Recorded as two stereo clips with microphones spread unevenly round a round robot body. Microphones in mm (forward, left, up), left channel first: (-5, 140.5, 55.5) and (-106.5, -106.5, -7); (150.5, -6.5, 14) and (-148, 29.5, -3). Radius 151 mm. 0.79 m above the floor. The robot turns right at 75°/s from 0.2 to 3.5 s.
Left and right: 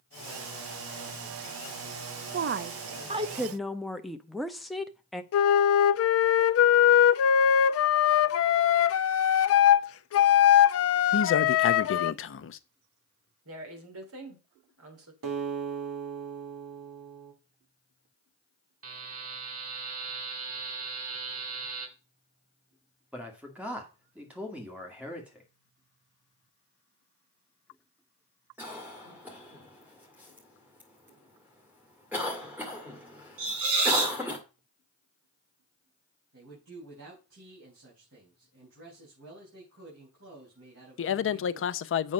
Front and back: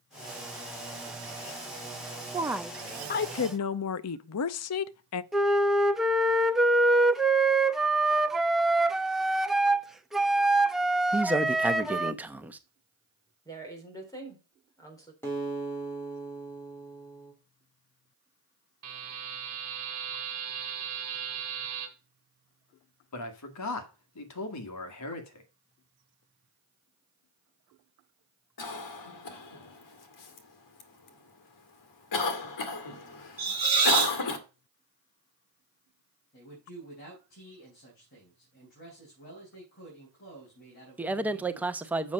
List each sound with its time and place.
2.3 s a woman speaking: 120° right, 0.6 m; by 5.2 s 30° right, 0.6 m
5.3 s a flute: 90° left, 0.6 m
11.1 s a man speaking: 95° left, 0.7 m
13.4 s a woman speaking: 85° right, 3.5 m
15.2 s a guitar: 90° right, 3 m
18.8 s a buzzer: 150° right, 2.5 m
23.1 s a man speaking: 35° right, 1.9 m
28.6 s a cough: 30° right, 2 m
33.4 s a hiss: 105° right, 5 m
36.3 s a man speaking: 65° right, 4 m
41.0 s a man speaking: 95° left, 0.6 m